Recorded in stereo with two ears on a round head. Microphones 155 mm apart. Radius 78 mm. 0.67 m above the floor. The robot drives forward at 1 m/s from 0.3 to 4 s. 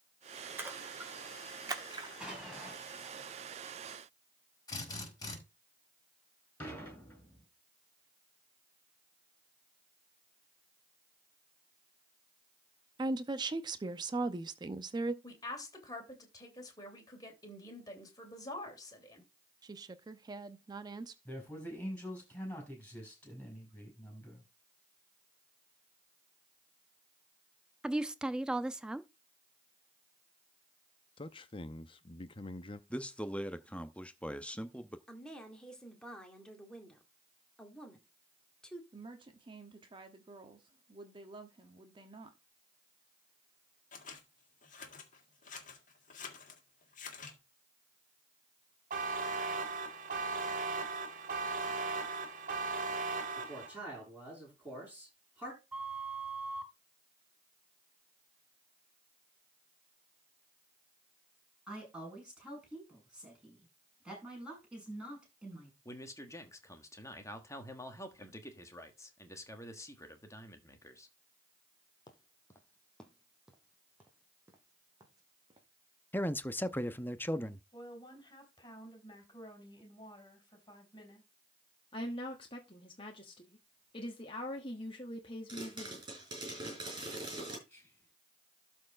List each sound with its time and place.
0.6 s a splash: 10° right (ahead or behind), 2.5 m; by 2.1 s 30° right (ahead or behind), 1.0 m
2.2 s an explosion: 5° right (ahead or behind), 5 m
4.7 s a drill: 25° left (ahead or behind), 4.5 m
6.6 s dishes clattering: 10° left (ahead or behind), 5.5 m
13.0 s a woman speaking: 25° right (ahead or behind), 0.7 m
15.2 s a woman speaking: 20° left (ahead or behind), 3 m
19.6 s a woman speaking: 25° right (ahead or behind), 0.7 m
21.2 s a man speaking: 10° left (ahead or behind), 6 m
27.8 s a woman speaking: 5° right (ahead or behind), 0.5 m
31.2 s a man speaking: 30° left (ahead or behind), 0.5 m
32.9 s a man speaking: 5° left (ahead or behind), 0.6 m
35.1 s a woman speaking: 5° left (ahead or behind), 1.9 m
38.9 s a woman speaking: 30° right (ahead or behind), 1.3 m
43.9 s scissors: 45° left (ahead or behind), 1.8 m
48.9 s a buzzer: 50° right (ahead or behind), 1.5 m
53.4 s a man speaking: 10° right (ahead or behind), 7 m
55.7 s a flute: 5° right (ahead or behind), 0.9 m
61.7 s a woman speaking: 5° right (ahead or behind), 6.5 m
65.8 s a man speaking: 15° left (ahead or behind), 1.4 m
72.1 s footsteps: 25° left (ahead or behind), 1.3 m; by 75.7 s 25° right (ahead or behind), 2.5 m
76.1 s a man speaking: 10° left (ahead or behind), 0.5 m
77.7 s a woman speaking: 25° left (ahead or behind), 4 m
81.9 s a woman speaking: 30° left (ahead or behind), 1.3 m
85.5 s a pop: 25° right (ahead or behind), 6 m
87.7 s whispering: 10° left (ahead or behind), 5.5 m